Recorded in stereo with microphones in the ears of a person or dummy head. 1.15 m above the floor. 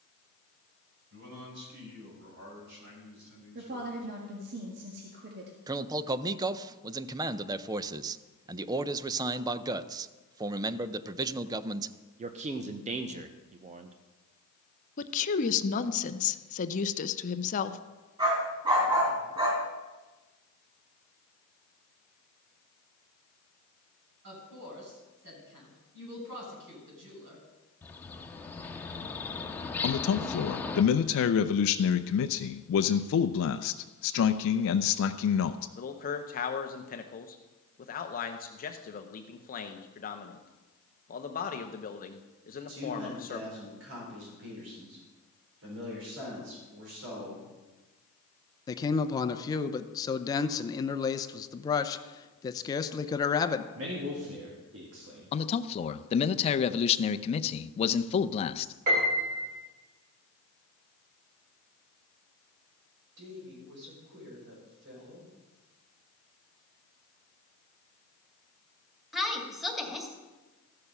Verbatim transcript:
Colonel Polkovnikov was in command of their forces, and the orders were signed by Götz, former member of the provisional government. Your king's in danger, he warned. What curious nonsense, said Eustace to himself. Of course, said the Count, you will prosecute the jeweler. On the top floor, the Military Revolutionary Committee was in full blast, striking and slacking not. Little curved towers and pinnacles, with outlines suggestive of leaping flames, predominate, while the body of the building is in the form of a circle. Copies of Peterson's familiar scents were sold. They came upon a few, but so dense and interlaced was the brush that scarcely could a rabbit. Many wolf there, he exclaimed. On the top floor, the Military Revolutionary Committee was in full blast. Davy was a queer little fellow. Hi, so des.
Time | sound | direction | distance
1.1 | a man speaking | 70° right (ahead or behind) | 4.5 m
3.5 | a woman speaking | 60° right (ahead or behind) | 1.6 m
5.7 | a man speaking | 20° right (ahead or behind) | 0.5 m
12.2 | a man speaking | 30° right (ahead or behind) | 0.9 m
15.0 | a woman speaking | 40° left (ahead or behind) | 0.6 m
18.2 | a dog barking | 25° right (ahead or behind) | 3 m
24.2 | a woman speaking | 70° right (ahead or behind) | 6.5 m
27.8 | a bird | 10° left (ahead or behind) | 0.9 m
29.8 | a man speaking | 70° left (ahead or behind) | 0.6 m
35.8 | a man speaking | 40° left (ahead or behind) | 1.0 m
42.7 | a man speaking | 75° right (ahead or behind) | 4.5 m
48.7 | a man speaking | 20° left (ahead or behind) | 0.5 m
53.8 | a man speaking | 80° right | 2 m
55.3 | a man speaking | 35° left (ahead or behind) | 0.6 m
58.9 | a piano | 45° right (ahead or behind) | 3 m
63.2 | a woman speaking | 75° right (ahead or behind) | 6 m
69.1 | a woman speaking | centre (ahead or behind) | 2 m